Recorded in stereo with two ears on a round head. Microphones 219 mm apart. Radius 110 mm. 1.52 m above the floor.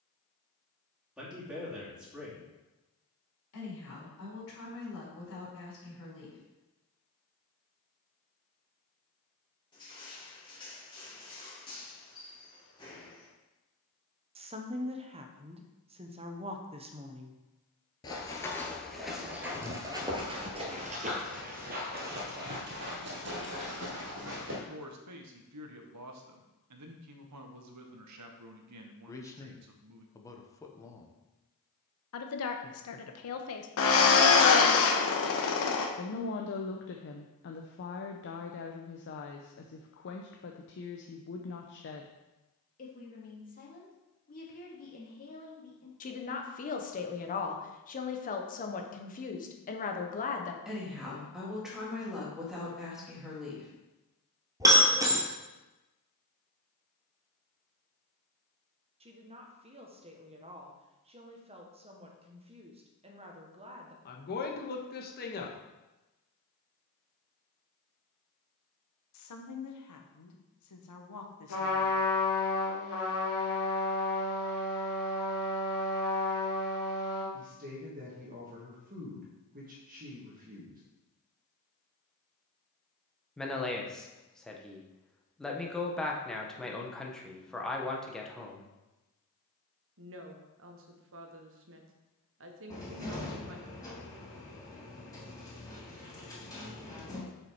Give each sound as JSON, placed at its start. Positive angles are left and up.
{"t": 1.2, "sound": "a man speaking", "side_deg": -5, "distance_m": 2.5}
{"t": 3.5, "sound": "a woman speaking", "side_deg": 60, "distance_m": 4.5}
{"t": 9.7, "sound": "crushing", "side_deg": 20, "distance_m": 3.0}
{"t": 14.3, "sound": "a woman speaking", "side_deg": -25, "distance_m": 0.8}
{"t": 18.0, "sound": "running footsteps", "side_deg": 20, "distance_m": 1.5}
{"t": 24.7, "sound": "a man speaking", "side_deg": -80, "distance_m": 1.1}
{"t": 29.1, "sound": "a man speaking", "side_deg": 15, "distance_m": 1.0}
{"t": 32.1, "sound": "a woman speaking", "side_deg": 65, "distance_m": 1.0}
{"t": 33.8, "sound": "a drill", "side_deg": 60, "distance_m": 1.2}
{"t": 36.0, "sound": "a woman speaking", "side_deg": 50, "distance_m": 0.7}
{"t": 42.8, "sound": "a woman speaking", "side_deg": 35, "distance_m": 2.5}
{"t": 46.0, "sound": "a woman speaking", "side_deg": 35, "distance_m": 1.1}
{"t": 50.6, "sound": "a woman speaking", "side_deg": 0, "distance_m": 2.5}
{"t": 54.6, "sound": "breaking glass", "side_deg": -15, "distance_m": 1.6}
{"t": 59.0, "sound": "a woman speaking", "side_deg": -25, "distance_m": 1.3}
{"t": 64.0, "sound": "a woman speaking", "side_deg": 40, "distance_m": 1.3}
{"t": 69.1, "sound": "a woman speaking", "side_deg": 80, "distance_m": 1.4}
{"t": 71.5, "sound": "a trumpet", "side_deg": 65, "distance_m": 3.0}
{"t": 77.3, "sound": "a woman speaking", "side_deg": -35, "distance_m": 1.6}
{"t": 83.4, "sound": "a man speaking", "side_deg": 5, "distance_m": 1.2}
{"t": 90.0, "sound": "a woman speaking", "side_deg": -55, "distance_m": 1.2}
{"t": 92.7, "sound": "a cupboard door", "side_deg": 15, "distance_m": 3.0}